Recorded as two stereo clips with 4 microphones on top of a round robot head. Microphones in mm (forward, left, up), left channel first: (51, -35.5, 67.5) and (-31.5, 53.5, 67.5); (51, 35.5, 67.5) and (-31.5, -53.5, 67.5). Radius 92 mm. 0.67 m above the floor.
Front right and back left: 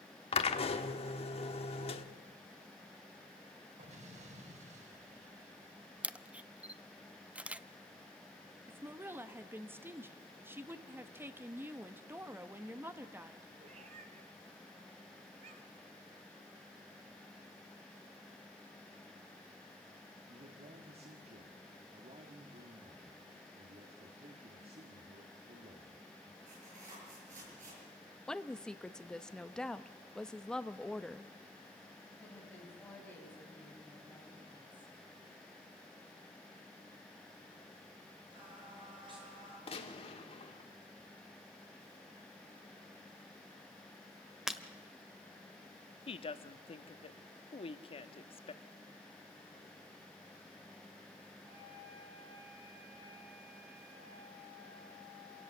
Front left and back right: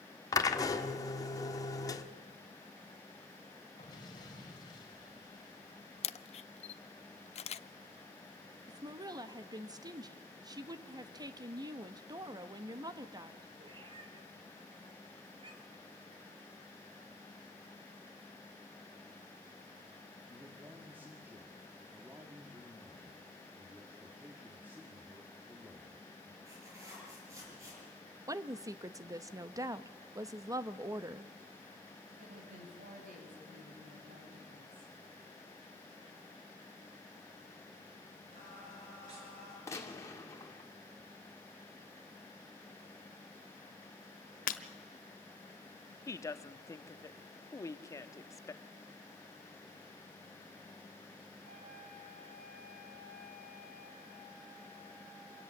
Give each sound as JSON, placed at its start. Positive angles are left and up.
{"t": 0.3, "sound": "a drill", "azimuth_deg": -15, "distance_m": 1.4}
{"t": 3.8, "sound": "an explosion", "azimuth_deg": 105, "distance_m": 3.0}
{"t": 6.0, "sound": "a camera shutter", "azimuth_deg": 55, "distance_m": 0.5}
{"t": 8.7, "sound": "a woman speaking", "azimuth_deg": -165, "distance_m": 1.1}
{"t": 13.6, "sound": "a cat meowing", "azimuth_deg": 175, "distance_m": 1.4}
{"t": 20.3, "sound": "a man speaking", "azimuth_deg": 155, "distance_m": 2.0}
{"t": 26.5, "sound": "tearing paper", "azimuth_deg": 160, "distance_m": 7.5}
{"t": 28.3, "sound": "a woman speaking", "azimuth_deg": -125, "distance_m": 0.8}
{"t": 32.1, "sound": "a woman speaking", "azimuth_deg": -125, "distance_m": 5.5}
{"t": 38.3, "sound": "singing", "azimuth_deg": -175, "distance_m": 6.0}
{"t": 39.7, "sound": "a gunshot", "azimuth_deg": -15, "distance_m": 2.5}
{"t": 44.5, "sound": "breaking glass", "azimuth_deg": 45, "distance_m": 1.0}
{"t": 46.1, "sound": "a woman speaking", "azimuth_deg": -15, "distance_m": 1.1}
{"t": 51.4, "sound": "a flute", "azimuth_deg": -165, "distance_m": 8.0}